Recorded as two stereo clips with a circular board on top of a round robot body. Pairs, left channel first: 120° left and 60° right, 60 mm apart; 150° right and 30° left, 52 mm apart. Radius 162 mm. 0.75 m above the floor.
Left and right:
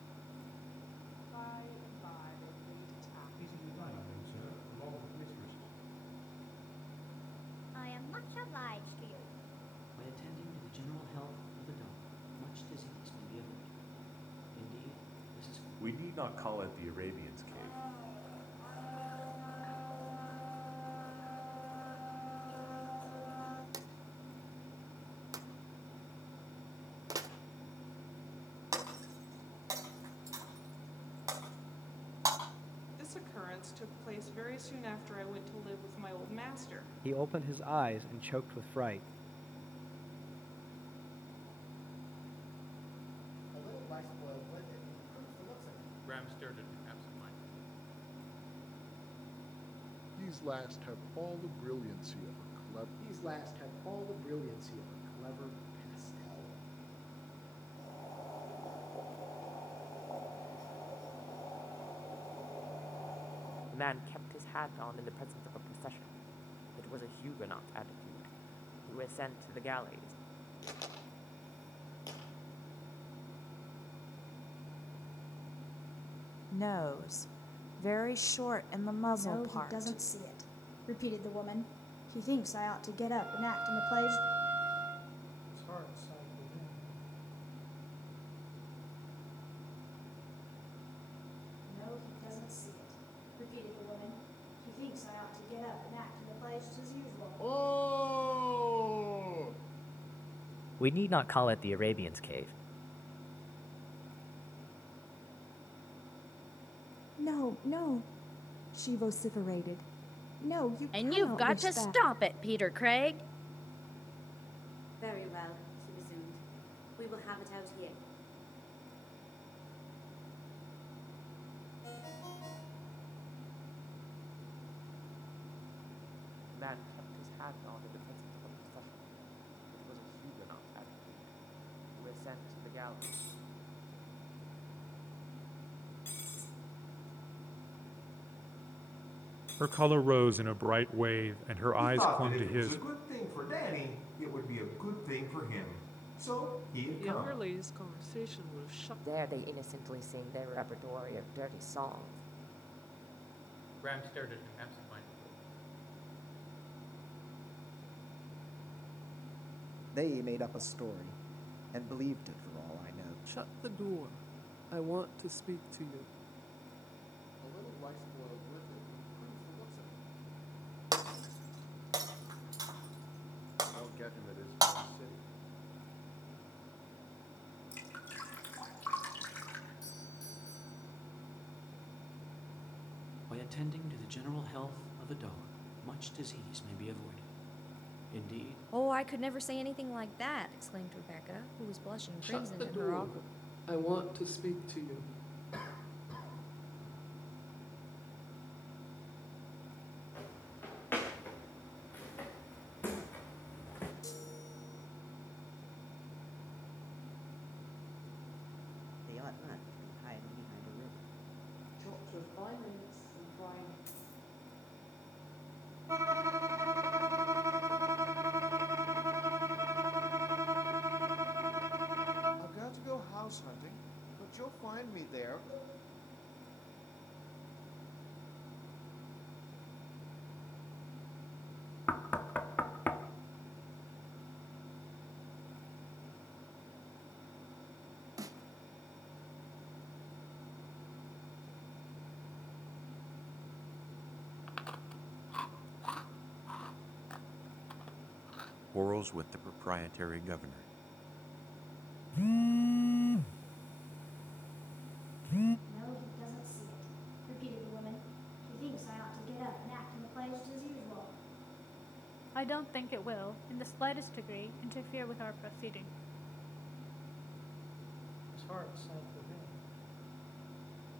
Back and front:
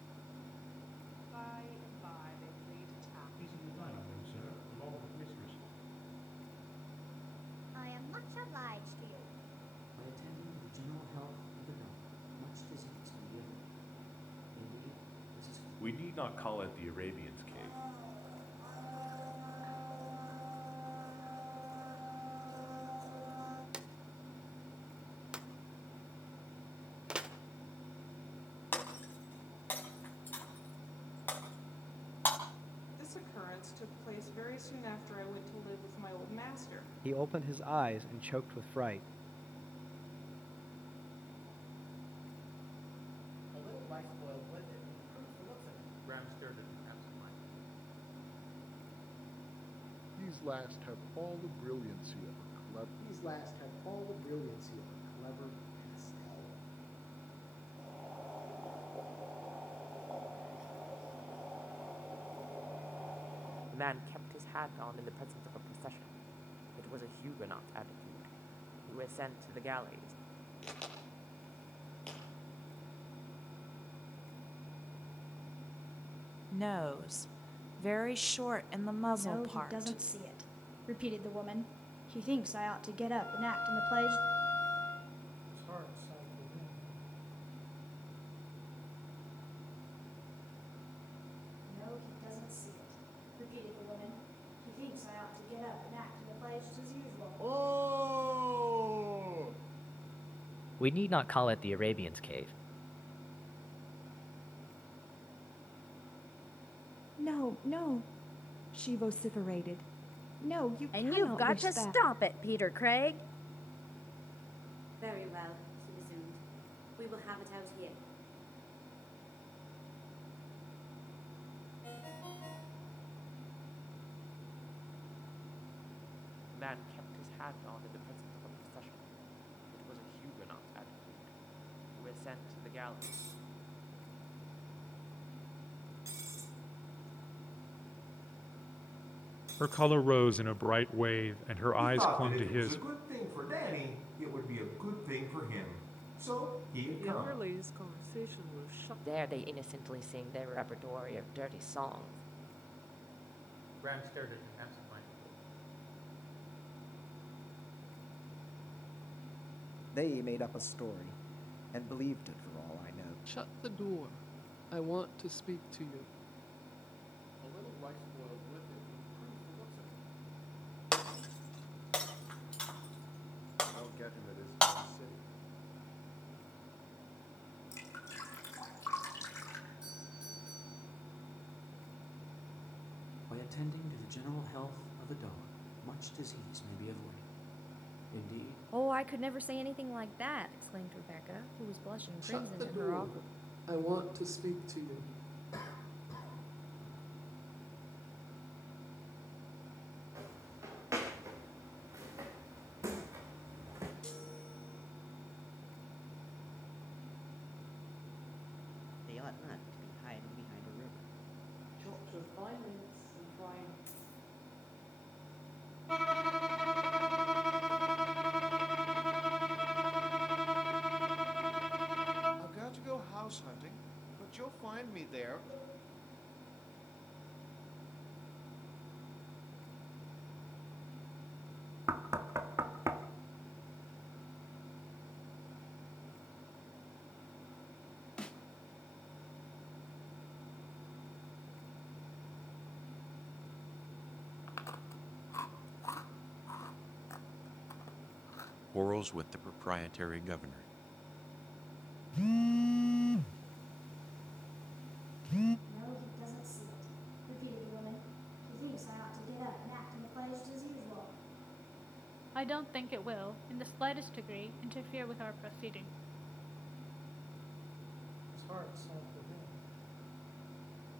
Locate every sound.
1.3 s a woman speaking: 110° left, 2.5 m
3.4 s a man speaking: 145° left, 9 m
7.7 s a woman speaking: 60° left, 1.7 m
9.9 s a man speaking: 45° left, 3.5 m
15.8 s a man speaking: 95° right, 2.5 m
17.5 s a blender: 50° left, 1.4 m
23.7 s a drawer: 40° right, 1.5 m
28.7 s breaking glass: 95° right, 3.5 m
33.0 s a woman speaking: 150° right, 3.5 m
37.0 s a man speaking: 15° right, 0.6 m
43.5 s a man speaking: 95° left, 5.5 m
46.1 s a man speaking: 30° left, 2.5 m
50.2 s a man speaking: 5° left, 1.0 m
53.0 s a man speaking: 150° right, 2.5 m
57.8 s boiling: 105° left, 6 m
63.7 s a woman speaking: 65° left, 0.8 m
70.6 s a crack: 135° left, 8 m
76.5 s a woman speaking: 120° left, 0.9 m
79.2 s a woman speaking: 100° left, 2.0 m
83.2 s a violin: 135° right, 3.5 m
85.5 s a man speaking: 75° left, 3.5 m
91.7 s a woman speaking: 85° left, 9.5 m
97.4 s a shout: 60° left, 1.4 m
100.8 s a man speaking: 155° left, 0.6 m
107.2 s a woman speaking: 145° left, 0.9 m
110.9 s a woman speaking: 160° right, 0.6 m
115.0 s a woman speaking: 75° left, 3 m
121.8 s a ringtone: 155° left, 3.5 m
126.5 s a woman speaking: 50° right, 1.7 m
133.0 s cutlery clinking: 60° left, 2.5 m
139.6 s a man speaking: 95° right, 0.7 m
141.8 s a man speaking: 75° left, 6.5 m
147.0 s a woman speaking: 15° left, 0.9 m
149.1 s a woman speaking: 45° right, 1.1 m
153.8 s a man speaking: 50° left, 3 m
159.9 s a man speaking: 105° right, 1.2 m
163.3 s a woman speaking: 85° right, 0.8 m
167.4 s a man speaking: 95° left, 2.5 m
170.9 s breaking glass: 75° right, 2.5 m
173.8 s a man speaking: 175° left, 2 m
177.7 s dripping: 175° left, 6.5 m
179.8 s a doorbell: 105° left, 9 m
183.3 s a man speaking: 160° right, 3 m
188.7 s a woman speaking: 35° left, 1.0 m
192.2 s a woman speaking: 50° left, 2.5 m
195.5 s a cough: 170° right, 6 m
200.2 s footsteps: 60° left, 8 m
204.0 s a chime: 140° left, 3 m
209.1 s a man speaking: 75° right, 1.4 m
211.8 s a woman speaking: 90° left, 3.5 m
213.9 s a dropped coin: 165° left, 0.6 m
215.9 s a violin: 50° right, 1.4 m
222.4 s a man speaking: 110° left, 2 m
225.5 s a cowbell: 125° left, 6.5 m
231.9 s knocking: 55° left, 1.6 m
238.2 s a snare drum: 75° right, 2.0 m
244.5 s chewing: 170° right, 1.2 m
248.7 s a man speaking: 45° right, 0.6 m
252.1 s a phone buzzing: 150° left, 0.7 m
255.7 s a woman speaking: 45° left, 8.5 m
262.4 s a woman speaking: 85° left, 1.2 m
268.3 s a man speaking: 45° left, 3 m